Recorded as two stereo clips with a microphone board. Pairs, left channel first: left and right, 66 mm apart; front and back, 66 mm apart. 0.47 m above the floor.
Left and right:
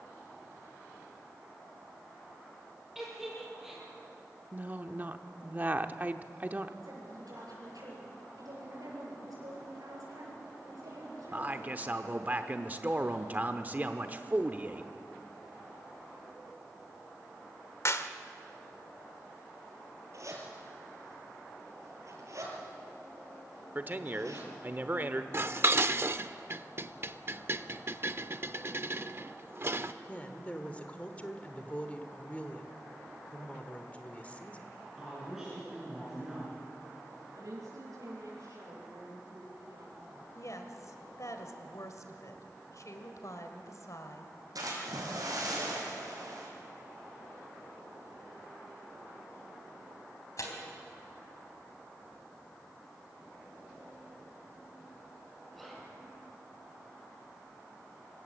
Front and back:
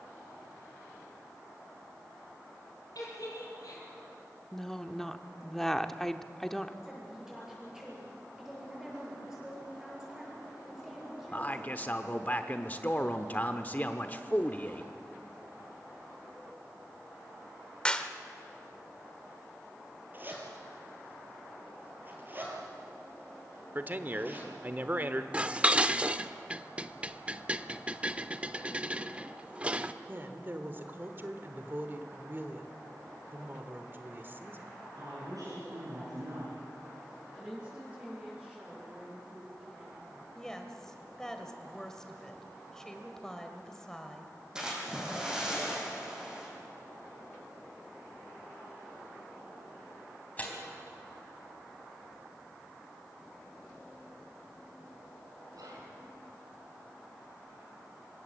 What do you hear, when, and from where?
3.0 s a giggle: 5° right, 7.5 m
4.5 s a woman speaking: 80° right, 0.8 m
6.8 s a woman speaking: 100° right, 8.5 m
11.3 s a man speaking: 45° right, 0.9 m
17.9 s a clap: 70° left, 0.9 m
20.1 s a zipper: 125° right, 4 m
23.8 s a man speaking: 135° right, 1.0 m
25.3 s dishes clattering: 115° right, 0.6 m
30.1 s a woman speaking: 145° left, 1.4 m
35.0 s a woman speaking: 175° right, 7 m
37.3 s a woman speaking: 95° right, 6 m
40.4 s a woman speaking: 80° left, 1.8 m
44.5 s a splash: 100° right, 6 m
50.4 s tearing paper: 65° left, 3.5 m
55.5 s whispering: straight behind, 6 m